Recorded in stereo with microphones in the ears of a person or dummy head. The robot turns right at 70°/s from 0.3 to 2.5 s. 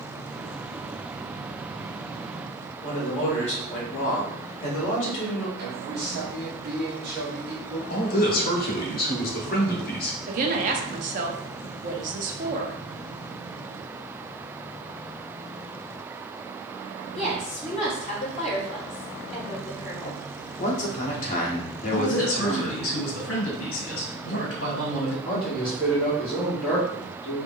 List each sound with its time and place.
2.8 s a man speaking: 40° left (ahead or behind), 1.8 m
5.6 s a man speaking: 60° right (ahead or behind), 1.2 m
7.9 s a man speaking: 50° left (ahead or behind), 1.0 m
10.3 s a woman speaking: 40° right (ahead or behind), 0.6 m
17.1 s a woman speaking: 40° left (ahead or behind), 1.8 m
20.6 s a man speaking: 40° left (ahead or behind), 0.9 m
21.9 s a man speaking: 70° left (ahead or behind), 2.0 m
25.2 s a man speaking: 25° left (ahead or behind), 1.8 m